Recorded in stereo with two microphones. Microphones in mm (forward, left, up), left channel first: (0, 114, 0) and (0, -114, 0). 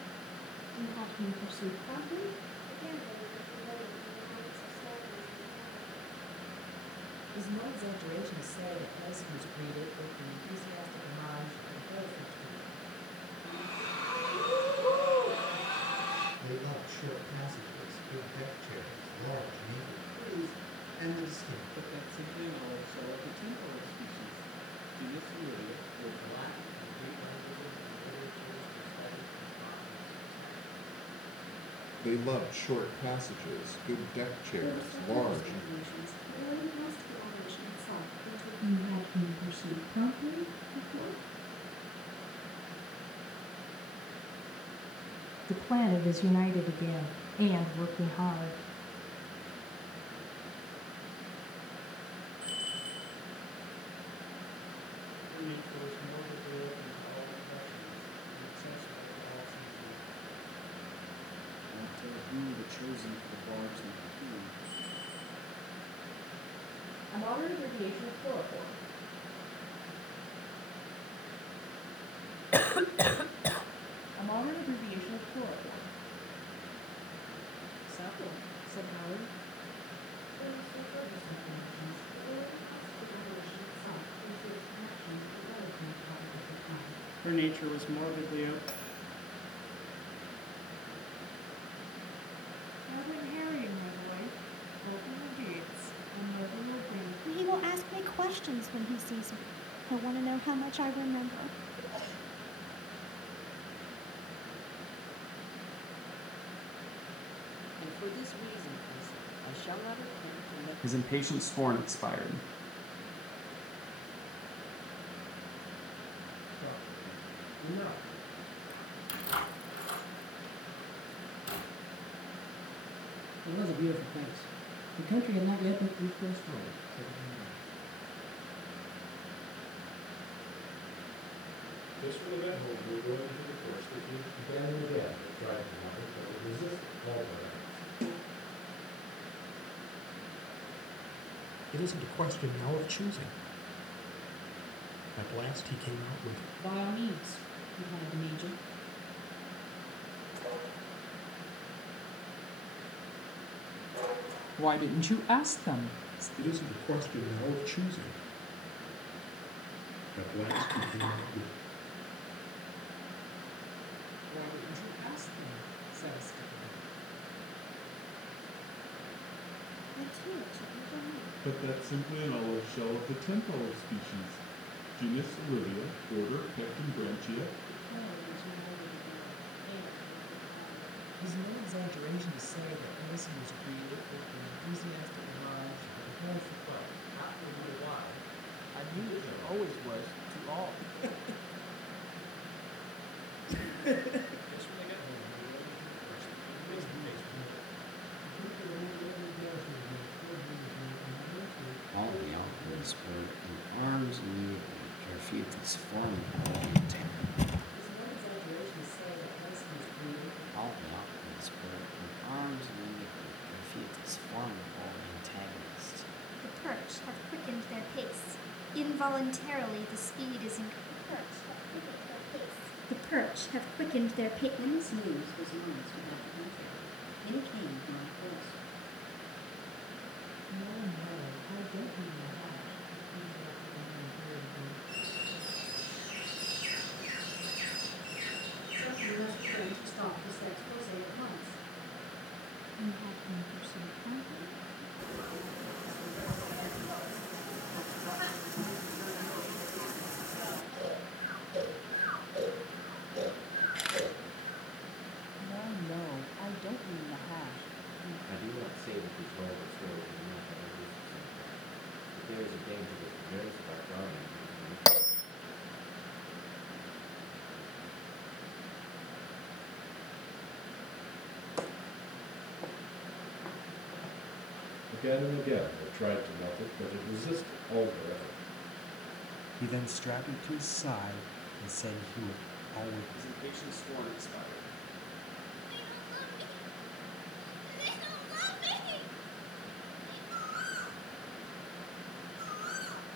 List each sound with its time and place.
0.7 s a woman speaking: 20° left (ahead or behind), 7.5 m; by 2.4 s 30° left (ahead or behind), 6.5 m
2.7 s a woman speaking: centre (ahead or behind), 5.5 m
7.3 s a woman speaking: 65° right (ahead or behind), 3 m
13.4 s a splash: 25° left (ahead or behind), 6 m
16.4 s a man speaking: 70° right (ahead or behind), 5.5 m
21.8 s a man speaking: 50° right (ahead or behind), 4 m
26.2 s a man speaking: 80° left, 6 m
32.0 s a man speaking: 35° left (ahead or behind), 3 m
34.6 s a woman speaking: 65° left (ahead or behind), 6 m
38.6 s a woman speaking: 45° right (ahead or behind), 2 m
45.5 s a woman speaking: 15° left (ahead or behind), 1.8 m
52.4 s a bell: 5° right (ahead or behind), 3 m
55.3 s a man speaking: 75° left (ahead or behind), 6.5 m
61.7 s a man speaking: 45° right (ahead or behind), 6 m
64.6 s a bell: 25° left (ahead or behind), 4 m
67.1 s a woman speaking: 20° left (ahead or behind), 4 m
72.5 s a cough: 10° left (ahead or behind), 1.2 m
74.2 s a woman speaking: 35° left (ahead or behind), 1.3 m
77.9 s a woman speaking: 20° left (ahead or behind), 3.5 m
80.4 s a woman speaking: 80° left, 7 m
87.2 s a man speaking: 40° left (ahead or behind), 2.0 m
88.7 s a bell: 5° left (ahead or behind), 2 m
92.9 s a woman speaking: 50° right (ahead or behind), 2 m
97.2 s a woman speaking: 30° right (ahead or behind), 1.0 m
101.8 s a sneeze: 15° right (ahead or behind), 8.5 m
107.8 s a woman speaking: 25° left (ahead or behind), 1.1 m
110.8 s a man speaking: 10° left (ahead or behind), 1.2 m
116.6 s a man speaking: 80° left, 8.5 m
118.7 s keys jangling: 75° left (ahead or behind), 6 m
123.5 s a man speaking: 50° right (ahead or behind), 1.4 m
126.0 s a woman speaking: 10° left (ahead or behind), 1.6 m
132.0 s a man speaking: 75° left (ahead or behind), 7 m
134.4 s a man speaking: 70° left (ahead or behind), 6.5 m
138.0 s a snare drum: 40° right (ahead or behind), 4.5 m
141.7 s a man speaking: 35° left (ahead or behind), 1.6 m
146.6 s a woman speaking: 25° left (ahead or behind), 4 m
150.3 s dishes clattering: 30° right (ahead or behind), 8.5 m
154.6 s a woman speaking: 25° left (ahead or behind), 1.3 m
156.4 s a man speaking: 55° left (ahead or behind), 3.5 m
160.4 s laughter: 50° left (ahead or behind), 4.5 m
164.3 s a woman speaking: 65° right (ahead or behind), 4 m
170.0 s a woman speaking: 45° left (ahead or behind), 2 m
171.4 s a man speaking: 30° left (ahead or behind), 2.5 m
177.7 s a woman speaking: 65° left (ahead or behind), 5.5 m
181.2 s a woman speaking: 60° right (ahead or behind), 2.5 m
186.7 s a man speaking: 80° left, 6 m
188.7 s a man speaking: 20° right (ahead or behind), 1.3 m
190.8 s laughter: 55° left (ahead or behind), 4 m
194.5 s a man speaking: 65° left (ahead or behind), 3 m
196.6 s a man speaking: 75° left (ahead or behind), 5.5 m
201.9 s a man speaking: 50° right (ahead or behind), 1.7 m
206.0 s a cupboard door: 30° left (ahead or behind), 0.6 m
207.8 s a woman speaking: 80° left, 7 m
210.5 s a man speaking: 30° right (ahead or behind), 1.5 m
216.4 s a woman speaking: centre (ahead or behind), 1.9 m
220.9 s a woman speaking: 30° left (ahead or behind), 9 m
222.9 s a woman speaking: 50° left (ahead or behind), 3 m
224.6 s a woman speaking: 60° left (ahead or behind), 7 m
230.5 s a woman speaking: 40° right (ahead or behind), 2.5 m
234.9 s a bird: 35° left (ahead or behind), 4.5 m
238.8 s a woman speaking: 80° left, 8 m
242.8 s a woman speaking: 35° right (ahead or behind), 2.0 m
245.0 s frying: 15° right (ahead or behind), 1.6 m
250.7 s snoring: 30° right (ahead or behind), 9 m
253.8 s a camera shutter: 5° right (ahead or behind), 2 m
255.4 s a woman speaking: 20° left (ahead or behind), 1.0 m
258.3 s a man speaking: 10° right (ahead or behind), 3.5 m
264.9 s a bell: 15° left (ahead or behind), 1.4 m
271.6 s footsteps: 15° right (ahead or behind), 0.8 m; by 274.7 s 10° left (ahead or behind), 5.5 m
274.9 s a man speaking: 40° right (ahead or behind), 4 m
279.6 s a man speaking: 25° left (ahead or behind), 1.1 m
283.1 s a man speaking: 40° left (ahead or behind), 6 m
285.7 s crying: 65° right (ahead or behind), 1.2 m
290.3 s a bird: 85° left, 1.7 m